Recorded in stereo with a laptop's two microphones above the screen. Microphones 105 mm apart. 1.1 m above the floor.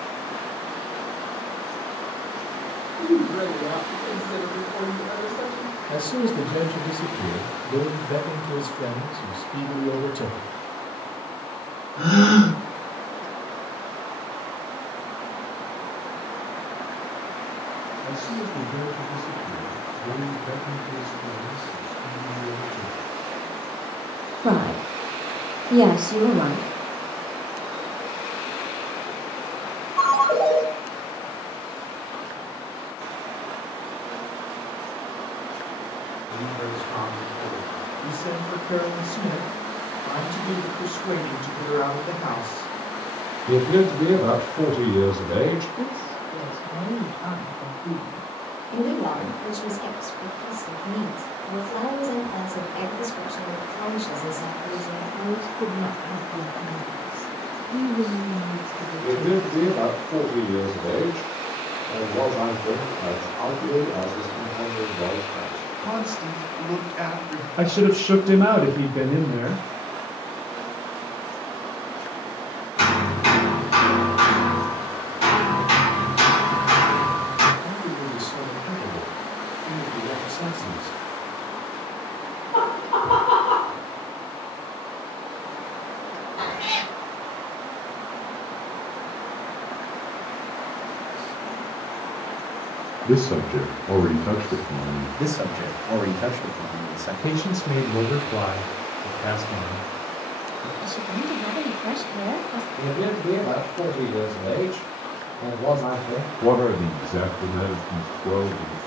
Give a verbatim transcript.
As soon as the judge had disappeared, Billy beckoned to his friends, who speedily overtook him. As soon as the judge had disappeared, Billy beckoned to his friends, who speedily overtook him. Five. Yes, you were right. You sent for Carolyn Smith. I'm to do the persuading to get her out of the house. He appeared to be about forty years of age. This was very fine for food. In the yard, which was kept profusely neat, were flowers and plants of every special that flourishes in South Louisiana. Alice could not have been any worse. Even in the midst of the He appeared to be about forty years of age, and was, I think, as ugly as his companion was handsome. Constance looked after him. I should have shooked him out if he'd been in there. I think it was a stubborn peckerwood, in with the wet sassies. This subject, already touched upon. This subject, already touched upon in the second. Patience made no reply, but passed on. Is she going to have any fresh hair? Asked... He appeared to be about forty years of age, and was, I think... What are the exact amenities? Twelve and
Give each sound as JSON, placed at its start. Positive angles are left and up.
{"t": 3.0, "sound": "a woman speaking", "side_deg": 35, "distance_m": 2.0}
{"t": 5.9, "sound": "a man speaking", "side_deg": 55, "distance_m": 0.8}
{"t": 12.0, "sound": "a gasp", "side_deg": 75, "distance_m": 2.0}
{"t": 18.0, "sound": "a man speaking", "side_deg": 50, "distance_m": 3.0}
{"t": 24.4, "sound": "a woman speaking", "side_deg": -45, "distance_m": 0.6}
{"t": 30.0, "sound": "a ringtone", "side_deg": 70, "distance_m": 2.0}
{"t": 36.3, "sound": "a man speaking", "side_deg": 75, "distance_m": 2.5}
{"t": 38.0, "sound": "a man speaking", "side_deg": 60, "distance_m": 1.2}
{"t": 43.5, "sound": "a man speaking", "side_deg": -45, "distance_m": 1.0}
{"t": 45.8, "sound": "a woman speaking", "side_deg": 20, "distance_m": 1.9}
{"t": 48.7, "sound": "a woman speaking", "side_deg": 70, "distance_m": 1.9}
{"t": 55.2, "sound": "a woman speaking", "side_deg": -15, "distance_m": 1.0}
{"t": 59.0, "sound": "a man speaking", "side_deg": 0, "distance_m": 0.9}
{"t": 65.8, "sound": "a woman speaking", "side_deg": -10, "distance_m": 0.9}
{"t": 67.6, "sound": "a man speaking", "side_deg": -35, "distance_m": 0.6}
{"t": 72.8, "sound": "hammering", "side_deg": 75, "distance_m": 2.0}
{"t": 77.6, "sound": "a man speaking", "side_deg": 60, "distance_m": 2.0}
{"t": 82.5, "sound": "laughter", "side_deg": 85, "distance_m": 3.0}
{"t": 86.4, "sound": "a cat meowing", "side_deg": 85, "distance_m": 2.0}
{"t": 93.0, "sound": "a man speaking", "side_deg": 20, "distance_m": 0.9}
{"t": 95.2, "sound": "a man speaking", "side_deg": -30, "distance_m": 0.9}
{"t": 97.2, "sound": "a man speaking", "side_deg": 35, "distance_m": 0.8}
{"t": 100.8, "sound": "a woman speaking", "side_deg": -40, "distance_m": 0.8}
{"t": 102.8, "sound": "a man speaking", "side_deg": 70, "distance_m": 1.5}
{"t": 106.4, "sound": "a man speaking", "side_deg": 45, "distance_m": 0.5}